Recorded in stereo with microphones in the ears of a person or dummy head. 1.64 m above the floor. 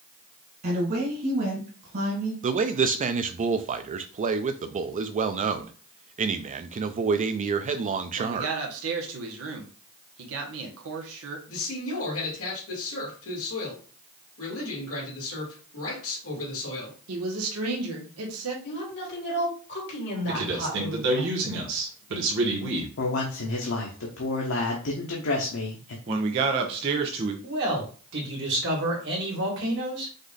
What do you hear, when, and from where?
0.6 s a woman speaking: 45° right (ahead or behind), 2 m
2.4 s a man speaking: 35° right (ahead or behind), 0.5 m
8.2 s a man speaking: 70° right (ahead or behind), 1.2 m
11.5 s a man speaking: 75° left (ahead or behind), 2.5 m
17.1 s a woman speaking: 80° right, 1.6 m
18.6 s a woman speaking: 60° left (ahead or behind), 3 m
20.2 s a man speaking: 65° right (ahead or behind), 1.4 m
23.0 s a man speaking: 70° left (ahead or behind), 0.9 m
26.1 s a man speaking: 30° right (ahead or behind), 0.6 m
27.4 s a man speaking: 60° right (ahead or behind), 1.8 m